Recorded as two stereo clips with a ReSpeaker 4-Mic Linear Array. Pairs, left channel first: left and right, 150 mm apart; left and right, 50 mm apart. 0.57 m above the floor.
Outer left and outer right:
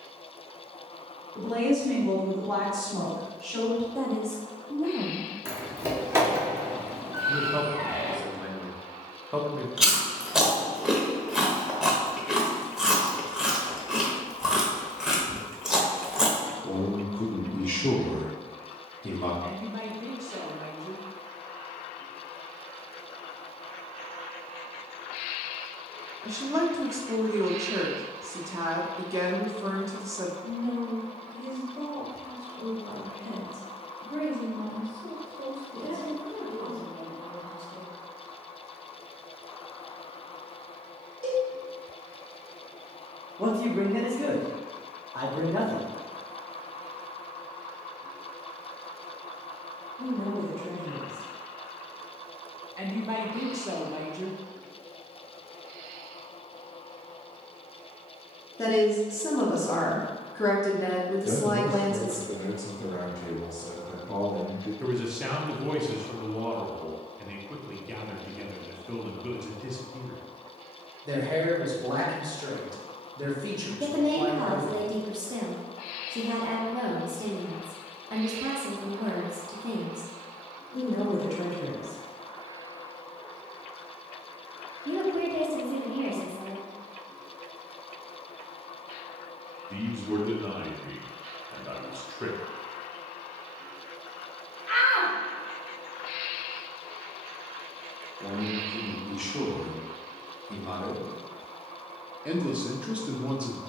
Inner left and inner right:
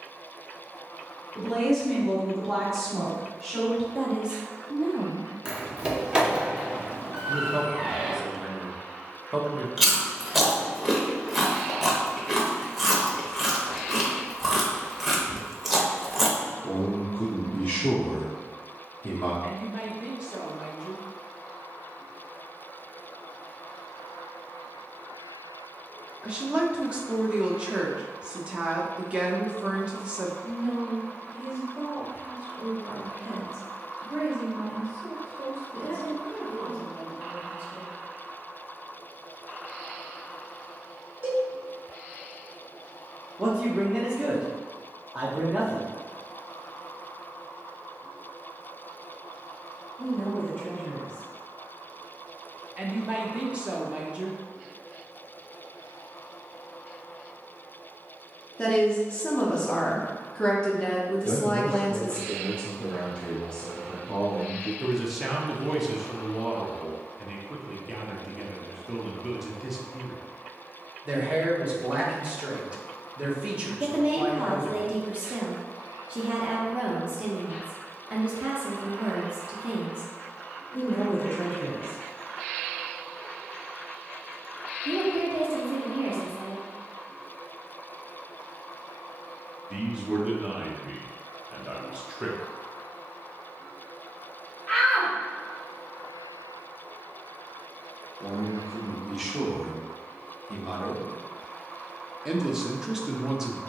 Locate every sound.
1.4 s a woman speaking: centre (ahead or behind), 1.6 m
4.0 s a woman speaking: 20° right (ahead or behind), 0.6 m
5.5 s a door slam: 15° right (ahead or behind), 0.7 m
7.3 s a man speaking: 5° right (ahead or behind), 0.7 m
9.8 s chewing: 5° right (ahead or behind), 0.8 m
16.6 s a man speaking: 40° left (ahead or behind), 0.8 m
19.4 s a woman speaking: 20° right (ahead or behind), 0.8 m
26.2 s a woman speaking: 20° right (ahead or behind), 0.6 m
30.4 s a woman speaking: 65° right (ahead or behind), 2.0 m
35.8 s a woman speaking: 40° left (ahead or behind), 1.4 m
41.2 s a cowbell: 45° right (ahead or behind), 1.7 m
43.4 s a man speaking: 20° right (ahead or behind), 0.7 m
50.0 s a woman speaking: 45° left (ahead or behind), 1.0 m
52.8 s a woman speaking: 25° right (ahead or behind), 0.7 m
58.6 s a woman speaking: 20° left (ahead or behind), 0.9 m
61.2 s a man speaking: 25° left (ahead or behind), 1.2 m
64.8 s a man speaking: 5° right (ahead or behind), 0.7 m
71.0 s a man speaking: 30° right (ahead or behind), 1.0 m
73.8 s a woman speaking: 30° right (ahead or behind), 0.7 m
80.7 s a woman speaking: 45° left (ahead or behind), 1.0 m
84.8 s a woman speaking: 40° right (ahead or behind), 0.8 m
89.7 s a man speaking: 20° right (ahead or behind), 0.6 m
94.7 s a shout: centre (ahead or behind), 0.9 m
98.2 s a man speaking: centre (ahead or behind), 0.9 m
102.2 s a man speaking: 10° right (ahead or behind), 0.6 m